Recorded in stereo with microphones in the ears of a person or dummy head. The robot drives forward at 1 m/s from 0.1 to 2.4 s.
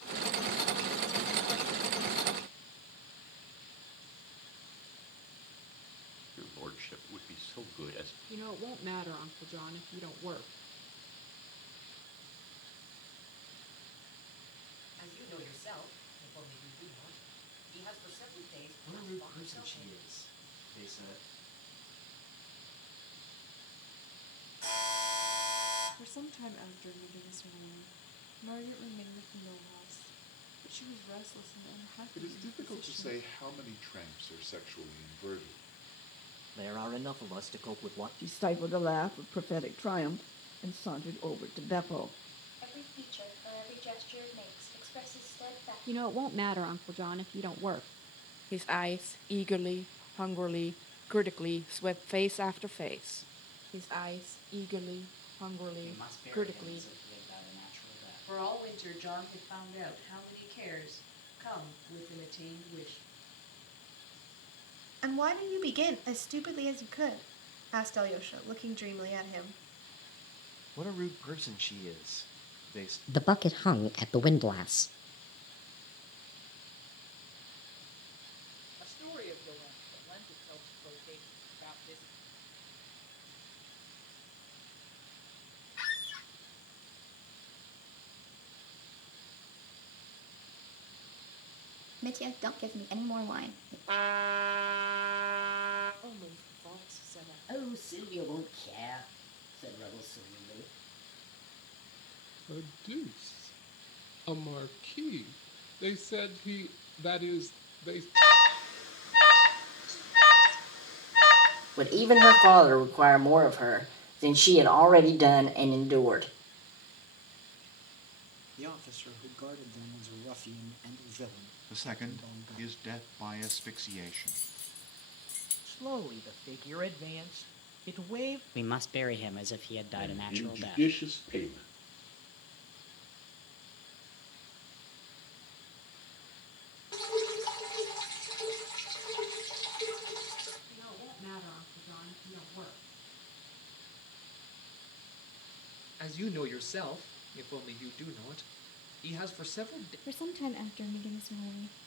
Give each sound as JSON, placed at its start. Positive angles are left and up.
{"t": 6.4, "sound": "a man speaking", "side_deg": 10, "distance_m": 1.5}
{"t": 8.3, "sound": "a woman speaking", "side_deg": -25, "distance_m": 1.0}
{"t": 15.0, "sound": "a man speaking", "side_deg": 35, "distance_m": 8.0}
{"t": 18.9, "sound": "a man speaking", "side_deg": 80, "distance_m": 6.5}
{"t": 24.6, "sound": "a buzzer", "side_deg": 45, "distance_m": 7.5}
{"t": 26.0, "sound": "a woman speaking", "side_deg": 75, "distance_m": 2.0}
{"t": 32.1, "sound": "a man speaking", "side_deg": 45, "distance_m": 2.5}
{"t": 36.5, "sound": "a man speaking", "side_deg": -15, "distance_m": 1.4}
{"t": 38.2, "sound": "a woman speaking", "side_deg": 10, "distance_m": 0.6}
{"t": 42.6, "sound": "a woman speaking", "side_deg": 30, "distance_m": 7.0}
{"t": 45.9, "sound": "a woman speaking", "side_deg": -25, "distance_m": 0.6}
{"t": 48.5, "sound": "a woman speaking", "side_deg": 5, "distance_m": 0.5}
{"t": 53.7, "sound": "a woman speaking", "side_deg": -25, "distance_m": 1.4}
{"t": 55.8, "sound": "a man speaking", "side_deg": 50, "distance_m": 7.0}
{"t": 58.3, "sound": "a woman speaking", "side_deg": 50, "distance_m": 7.5}
{"t": 65.0, "sound": "a woman speaking", "side_deg": -65, "distance_m": 1.7}
{"t": 70.8, "sound": "a man speaking", "side_deg": 10, "distance_m": 1.2}
{"t": 73.1, "sound": "a man speaking", "side_deg": 25, "distance_m": 0.5}
{"t": 78.8, "sound": "a woman speaking", "side_deg": 45, "distance_m": 3.5}
{"t": 85.8, "sound": "a squeak", "side_deg": 60, "distance_m": 0.8}
{"t": 92.0, "sound": "a woman speaking", "side_deg": -50, "distance_m": 1.7}
{"t": 93.9, "sound": "a trumpet", "side_deg": -35, "distance_m": 1.6}
{"t": 96.0, "sound": "a woman speaking", "side_deg": -20, "distance_m": 2.5}
{"t": 97.5, "sound": "a man speaking", "side_deg": 20, "distance_m": 2.5}
{"t": 102.5, "sound": "a woman speaking", "side_deg": 30, "distance_m": 1.0}
{"t": 108.2, "sound": "an alarm", "side_deg": 60, "distance_m": 0.9}
{"t": 111.8, "sound": "a man speaking", "side_deg": -20, "distance_m": 2.5}
{"t": 118.6, "sound": "a man speaking", "side_deg": -45, "distance_m": 1.6}
{"t": 121.7, "sound": "a man speaking", "side_deg": -5, "distance_m": 1.5}
{"t": 123.4, "sound": "keys jangling", "side_deg": 65, "distance_m": 4.5}
{"t": 125.7, "sound": "a man speaking", "side_deg": -20, "distance_m": 1.4}
{"t": 128.6, "sound": "a man speaking", "side_deg": 60, "distance_m": 0.6}
{"t": 130.0, "sound": "a man speaking", "side_deg": 45, "distance_m": 2.5}
{"t": 136.9, "sound": "dripping", "side_deg": 25, "distance_m": 1.5}
{"t": 140.7, "sound": "a woman speaking", "side_deg": 80, "distance_m": 6.5}
{"t": 146.0, "sound": "a man speaking", "side_deg": 50, "distance_m": 1.8}
{"t": 150.1, "sound": "a woman speaking", "side_deg": 30, "distance_m": 1.4}